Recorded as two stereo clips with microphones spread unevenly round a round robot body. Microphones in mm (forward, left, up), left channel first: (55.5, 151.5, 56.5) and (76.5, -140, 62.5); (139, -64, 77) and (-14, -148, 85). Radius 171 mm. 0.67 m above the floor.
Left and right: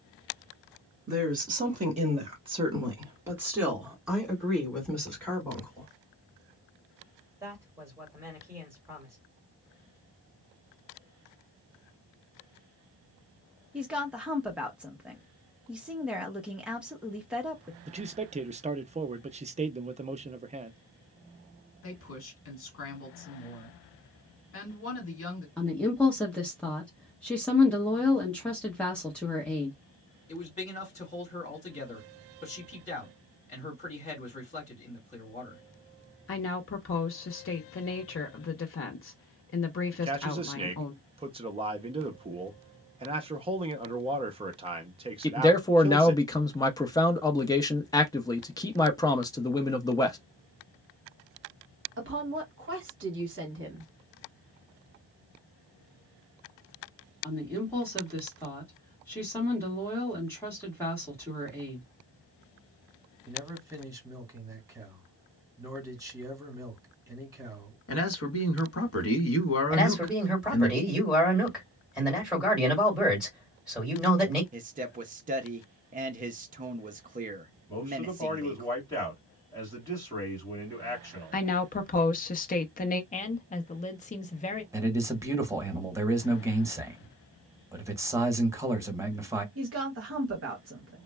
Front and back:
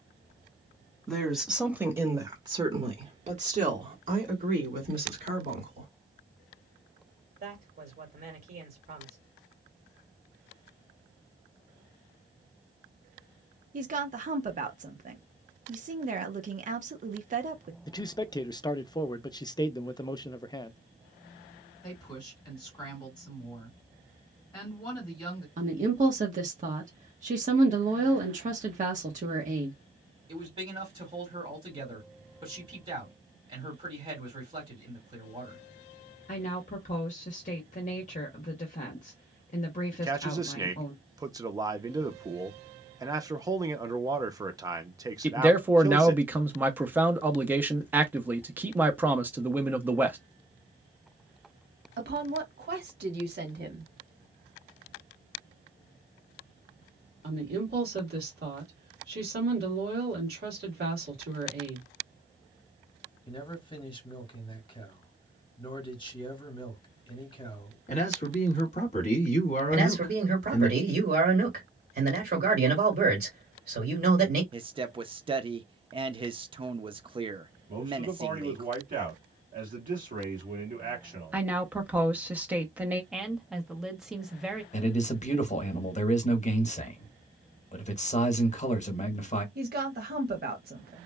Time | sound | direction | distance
1.1 | a woman speaking | 50° right | 1.2 m
7.4 | a man speaking | 165° right | 2.0 m
13.7 | a woman speaking | 170° right | 0.7 m
17.9 | a man speaking | 25° right | 0.6 m
21.8 | a woman speaking | 85° left | 1.5 m
25.6 | a woman speaking | straight behind | 0.8 m
30.3 | a man speaking | 155° left | 1.6 m
36.3 | a woman speaking | 60° left | 0.7 m
39.9 | a man speaking | 115° right | 0.6 m
45.2 | a man speaking | 145° left | 0.5 m
52.0 | a woman speaking | 135° right | 1.4 m
57.2 | a woman speaking | 175° left | 1.8 m
63.3 | a man speaking | 10° right | 1.3 m
67.9 | a man speaking | 70° left | 1.2 m
69.7 | a man speaking | 175° right | 2 m
74.5 | a man speaking | 115° right | 0.6 m
77.7 | a man speaking | 170° left | 1.6 m
81.3 | a woman speaking | 130° left | 0.6 m
83.1 | a woman speaking | 120° left | 0.7 m
84.7 | a man speaking | 5° right | 1.0 m
89.5 | a woman speaking | 125° right | 1.1 m